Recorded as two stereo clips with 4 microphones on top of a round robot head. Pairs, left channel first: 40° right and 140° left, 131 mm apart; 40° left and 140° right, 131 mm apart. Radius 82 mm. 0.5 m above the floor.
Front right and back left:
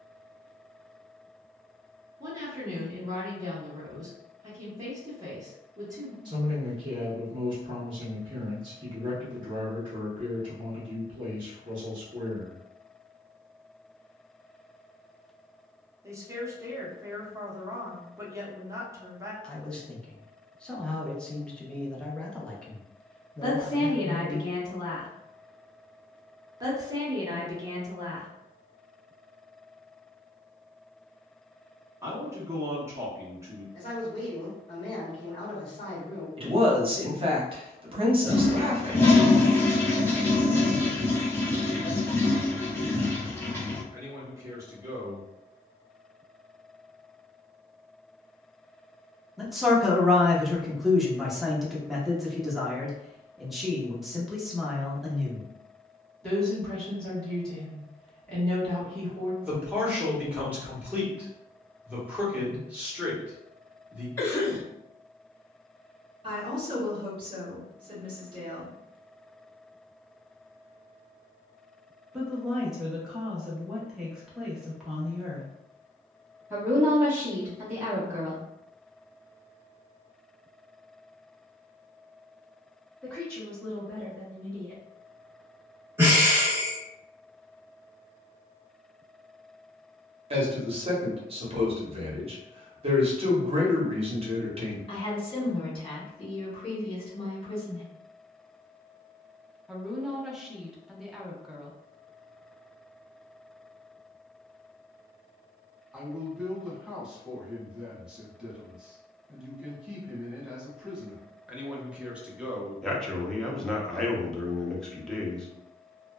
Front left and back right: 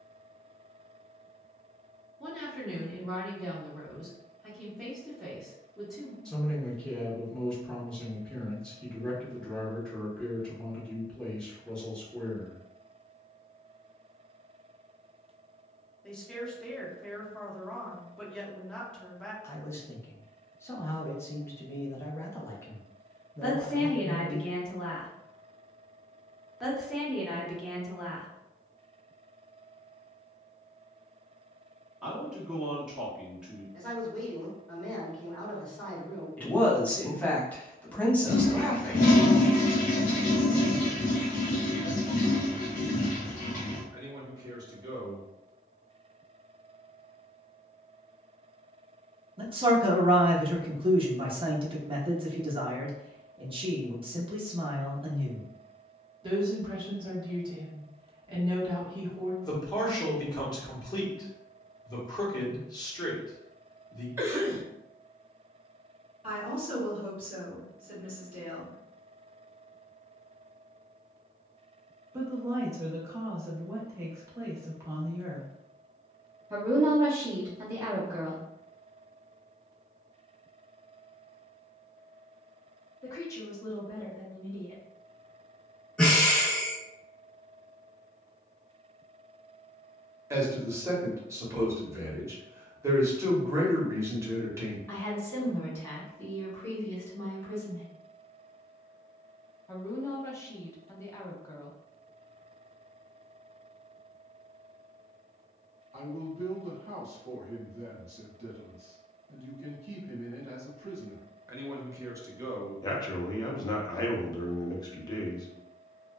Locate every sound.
2.2 s a woman speaking: 140° left, 0.9 m
6.2 s a man speaking: 125° left, 0.8 m
16.0 s a woman speaking: 115° left, 0.8 m
19.4 s a man speaking: 30° left, 0.7 m
23.4 s a woman speaking: 35° right, 0.8 m
26.6 s a woman speaking: 135° left, 0.9 m
32.0 s a man speaking: 150° left, 0.8 m
33.7 s a man speaking: 35° right, 1.2 m
36.4 s a woman speaking: 115° left, 1.0 m
38.3 s a toilet flushing: 30° left, 0.9 m
43.9 s a man speaking: 175° right, 1.1 m
49.4 s a man speaking: 135° right, 0.8 m
56.2 s a woman speaking: 120° right, 1.5 m
59.4 s a man speaking: 65° left, 1.1 m
64.2 s a cough: 90° right, 1.0 m
66.2 s a woman speaking: 155° left, 1.3 m
72.1 s a woman speaking: 140° right, 0.7 m
76.5 s a woman speaking: 170° right, 0.9 m
83.0 s a woman speaking: 35° left, 0.8 m
86.0 s breathing: 110° left, 1.0 m
90.3 s a man speaking: 160° left, 0.9 m
94.9 s a woman speaking: 20° right, 1.6 m
99.7 s a woman speaking: 55° left, 0.7 m
105.9 s a man speaking: 140° right, 1.1 m
111.5 s a man speaking: 150° right, 0.7 m
112.8 s a man speaking: 40° left, 0.7 m